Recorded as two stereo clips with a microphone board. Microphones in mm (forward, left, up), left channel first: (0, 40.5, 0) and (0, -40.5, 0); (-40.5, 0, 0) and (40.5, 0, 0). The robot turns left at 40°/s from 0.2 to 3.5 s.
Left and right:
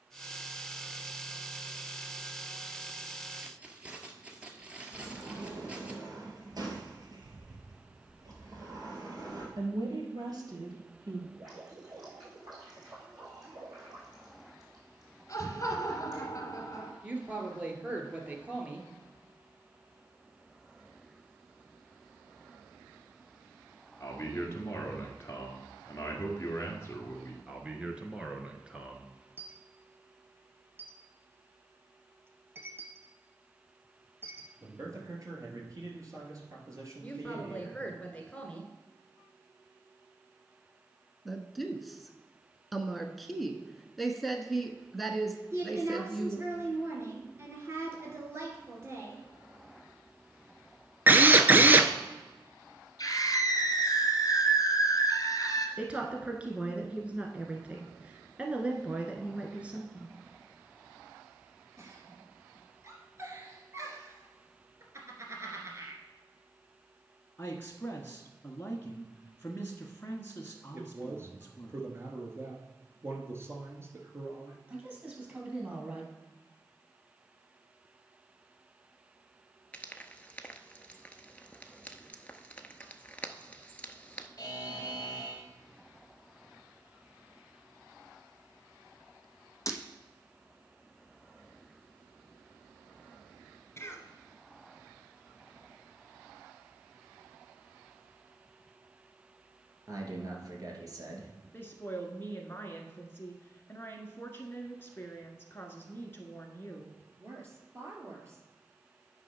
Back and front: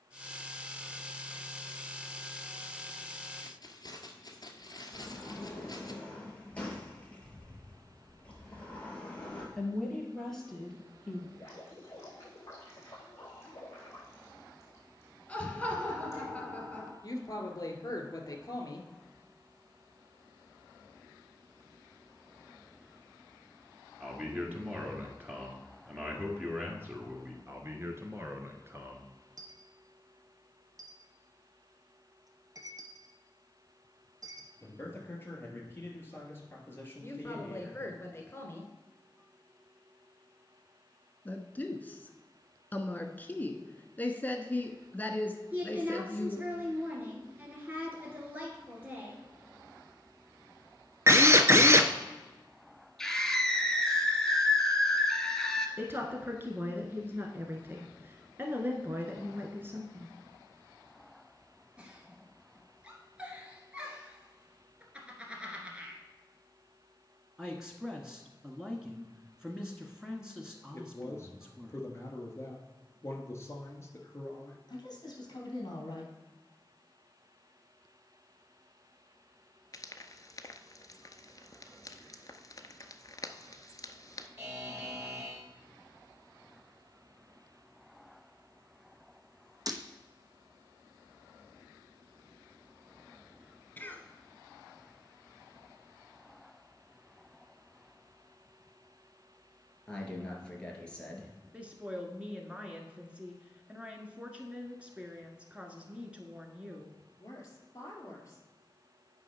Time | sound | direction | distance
3.4 | keys jangling | 160° right | 1.3 m
4.9 | a sliding door | 110° right | 2.5 m
9.6 | a woman speaking | 95° right | 2.5 m
11.4 | dripping | 125° right | 4.5 m
15.3 | laughter | 105° left | 1.6 m
17.0 | a woman speaking | 155° right | 1.7 m
24.0 | a man speaking | 50° left | 1.8 m
27.5 | a man speaking | 25° right | 1.3 m
29.4 | a dropped coin | 35° right | 1.0 m
34.6 | a man speaking | 125° right | 2.5 m
37.0 | a woman speaking | 150° left | 1.3 m
41.2 | a woman speaking | straight behind | 1.1 m
45.5 | a woman speaking | 55° right | 2 m
51.1 | a drill | 35° right | 0.7 m
53.0 | a scream | 95° left | 1.5 m
55.8 | a woman speaking | 30° right | 1.4 m
61.8 | a giggle | 70° right | 1.8 m
67.4 | a man speaking | 75° left | 1.2 m
70.7 | a man speaking | 135° right | 1.7 m
74.7 | a man speaking | 155° right | 3 m
79.7 | frying | 155° left | 0.7 m
84.4 | a buzzer | 50° left | 2.5 m
89.7 | breaking glass | 40° left | 1.1 m
93.8 | a cough | 125° left | 1.4 m
99.9 | a man speaking | 105° right | 2.5 m
101.5 | a woman speaking | 60° left | 1.4 m
107.2 | a woman speaking | 140° right | 2.5 m